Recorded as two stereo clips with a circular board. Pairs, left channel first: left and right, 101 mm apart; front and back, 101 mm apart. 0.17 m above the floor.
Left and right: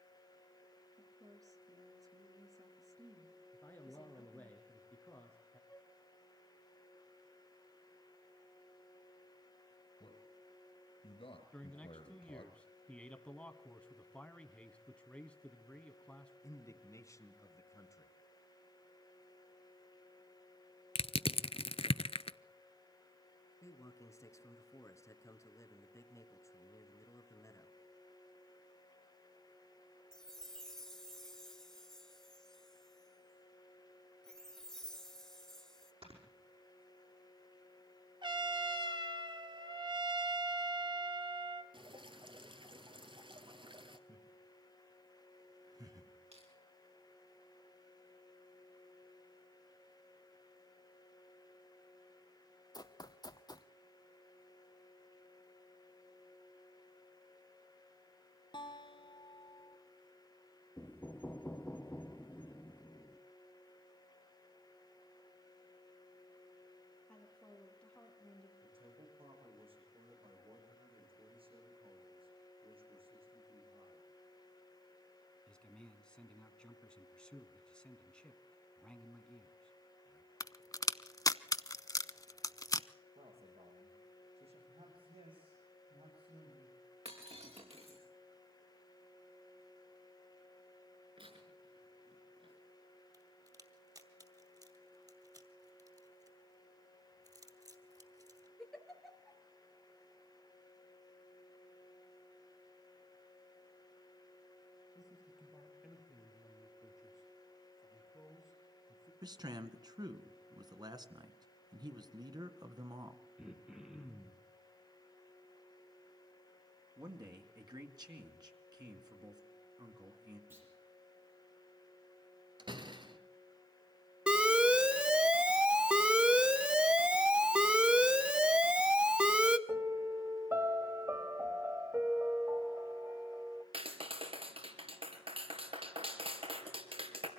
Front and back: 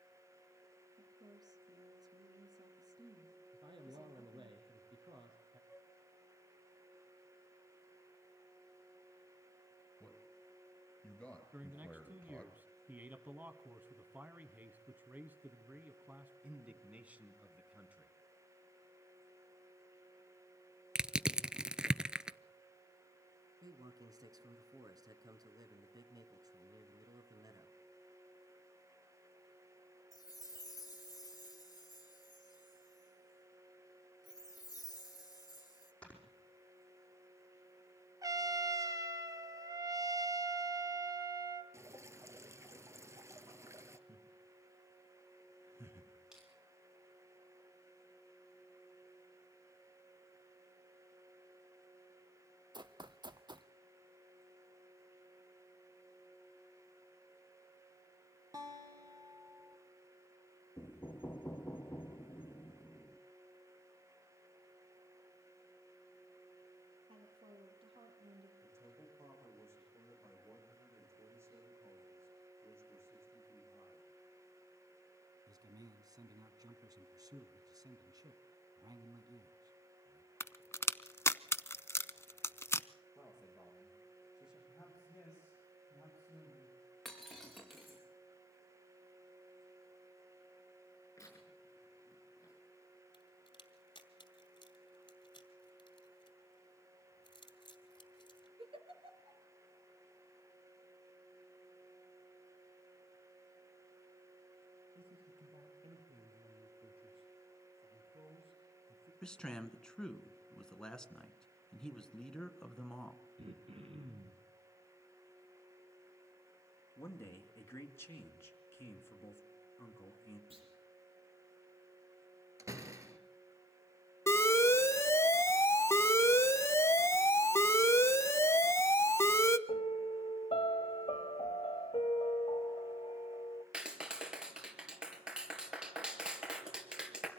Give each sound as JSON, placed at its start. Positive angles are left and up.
{"t": 1.0, "sound": "a woman speaking", "azimuth_deg": -140, "distance_m": 3.0}
{"t": 3.5, "sound": "a man speaking", "azimuth_deg": 160, "distance_m": 2.0}
{"t": 5.7, "sound": "a flute", "azimuth_deg": 140, "distance_m": 1.2}
{"t": 10.0, "sound": "a man speaking", "azimuth_deg": 80, "distance_m": 2.5}
{"t": 11.5, "sound": "a man speaking", "azimuth_deg": 150, "distance_m": 1.0}
{"t": 16.4, "sound": "a man speaking", "azimuth_deg": 115, "distance_m": 1.5}
{"t": 20.9, "sound": "crushing", "azimuth_deg": 100, "distance_m": 0.5}
{"t": 23.6, "sound": "a man speaking", "azimuth_deg": 140, "distance_m": 1.7}
{"t": 30.1, "sound": "a chime", "azimuth_deg": 5, "distance_m": 0.9}
{"t": 36.0, "sound": "snoring", "azimuth_deg": -75, "distance_m": 5.5}
{"t": 38.2, "sound": "a trumpet", "azimuth_deg": -125, "distance_m": 1.4}
{"t": 41.7, "sound": "dripping", "azimuth_deg": -120, "distance_m": 1.4}
{"t": 44.1, "sound": "laughter", "azimuth_deg": -125, "distance_m": 2.5}
{"t": 46.3, "sound": "crushing", "azimuth_deg": -95, "distance_m": 7.0}
{"t": 52.7, "sound": "running footsteps", "azimuth_deg": 140, "distance_m": 0.9}
{"t": 58.5, "sound": "a guitar", "azimuth_deg": 130, "distance_m": 3.0}
{"t": 60.8, "sound": "knocking", "azimuth_deg": 40, "distance_m": 0.8}
{"t": 67.1, "sound": "a woman speaking", "azimuth_deg": 170, "distance_m": 4.0}
{"t": 68.6, "sound": "a man speaking", "azimuth_deg": -115, "distance_m": 10.0}
{"t": 75.5, "sound": "a man speaking", "azimuth_deg": 165, "distance_m": 1.3}
{"t": 80.4, "sound": "a crack", "azimuth_deg": 55, "distance_m": 0.6}
{"t": 83.2, "sound": "a man speaking", "azimuth_deg": -95, "distance_m": 7.0}
{"t": 84.7, "sound": "a man speaking", "azimuth_deg": -70, "distance_m": 8.0}
{"t": 87.0, "sound": "breaking glass", "azimuth_deg": -90, "distance_m": 5.5}
{"t": 91.2, "sound": "tearing paper", "azimuth_deg": -60, "distance_m": 5.5}
{"t": 93.1, "sound": "a crack", "azimuth_deg": -40, "distance_m": 2.0}
{"t": 98.6, "sound": "a giggle", "azimuth_deg": 180, "distance_m": 2.5}
{"t": 105.0, "sound": "a man speaking", "azimuth_deg": -175, "distance_m": 4.5}
{"t": 109.2, "sound": "a man speaking", "azimuth_deg": -80, "distance_m": 1.6}
{"t": 113.4, "sound": "throat clearing", "azimuth_deg": -170, "distance_m": 3.0}
{"t": 117.0, "sound": "a man speaking", "azimuth_deg": -60, "distance_m": 2.0}
{"t": 120.5, "sound": "a clunk", "azimuth_deg": -160, "distance_m": 6.5}
{"t": 122.6, "sound": "a door slam", "azimuth_deg": -125, "distance_m": 1.9}
{"t": 124.3, "sound": "an alarm", "azimuth_deg": -20, "distance_m": 0.8}
{"t": 129.7, "sound": "a piano", "azimuth_deg": -25, "distance_m": 1.7}
{"t": 133.7, "sound": "a clap", "azimuth_deg": -100, "distance_m": 3.0}